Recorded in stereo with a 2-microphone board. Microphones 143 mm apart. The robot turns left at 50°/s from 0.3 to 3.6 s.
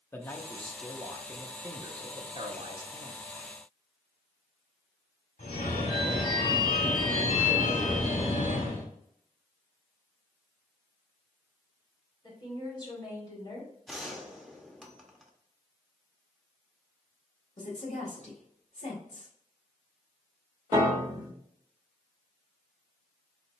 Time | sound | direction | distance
0.1 | a man speaking | 25° left | 0.7 m
5.4 | a phone ringing | 75° left (ahead or behind) | 2.5 m
12.2 | a woman speaking | 35° left (ahead or behind) | 2 m
13.9 | a gunshot | centre (ahead or behind) | 0.8 m
17.6 | a woman speaking | 60° left (ahead or behind) | 1.6 m
20.7 | a piano | 25° right (ahead or behind) | 1.2 m